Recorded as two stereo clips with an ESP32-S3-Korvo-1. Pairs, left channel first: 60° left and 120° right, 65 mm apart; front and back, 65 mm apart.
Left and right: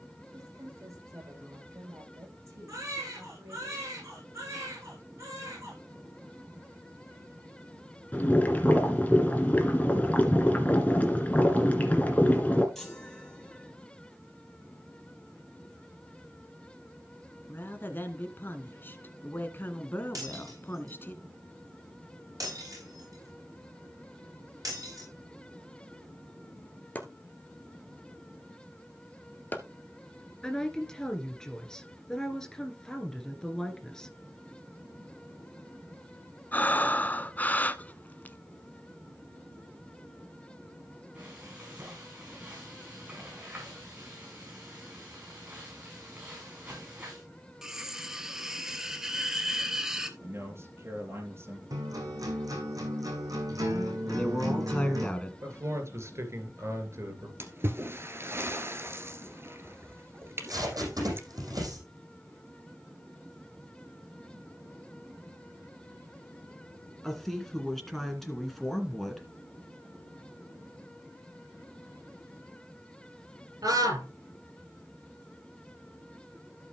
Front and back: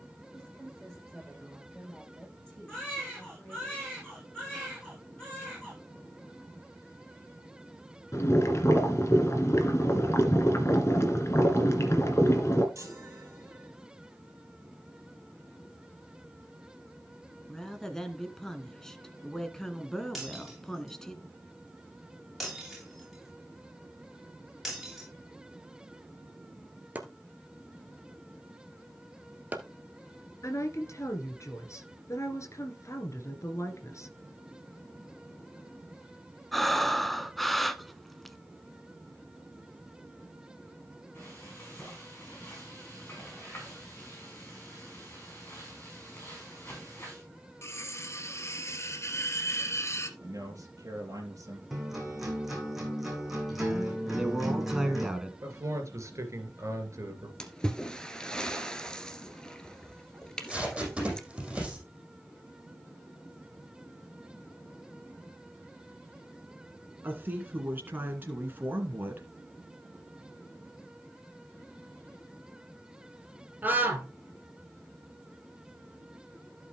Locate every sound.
0.3 s a woman speaking: 80° right, 8.5 m; by 3.7 s 75° right, 10 m
2.7 s a baby crying: 75° right, 8.5 m
8.1 s boiling: 5° left, 1.9 m
12.8 s a chime: 145° left, 2.5 m
17.5 s a woman speaking: 75° left, 1.5 m
20.1 s breaking glass: 90° right, 8.5 m
26.9 s chopping: 120° left, 1.6 m
30.4 s a woman speaking: 20° right, 2 m
36.5 s breathing: 85° left, 0.6 m
41.1 s frying: 55° right, 5.5 m
47.6 s cutlery clinking: 40° right, 1.4 m
50.2 s a man speaking: 160° right, 2.5 m
51.7 s a guitar: 90° right, 3 m
54.1 s a man speaking: 110° left, 1.8 m
55.4 s a man speaking: 155° right, 3 m
57.4 s a splash: 75° right, 1.6 m
60.2 s tape being pulled: 105° right, 6 m
67.0 s a woman speaking: 145° left, 2.0 m
73.6 s a scream: 120° right, 2.5 m